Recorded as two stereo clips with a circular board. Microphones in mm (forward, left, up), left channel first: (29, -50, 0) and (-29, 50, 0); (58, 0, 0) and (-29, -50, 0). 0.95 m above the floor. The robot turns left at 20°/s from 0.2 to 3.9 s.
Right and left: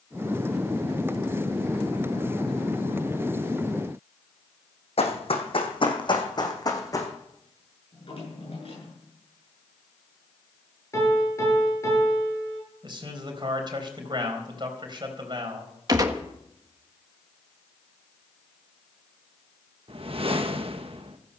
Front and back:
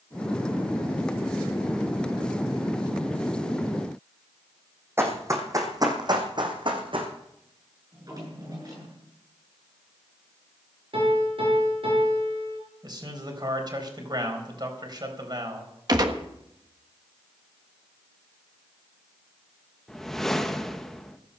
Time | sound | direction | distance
5.0 | running footsteps | 85° right | 3 m
7.9 | a drawer | 95° right | 8.5 m
10.9 | a piano | 125° right | 6.5 m
12.8 | a man speaking | 165° left | 4 m
15.9 | a gunshot | 170° left | 1.3 m
19.9 | a whoosh | 115° left | 1.1 m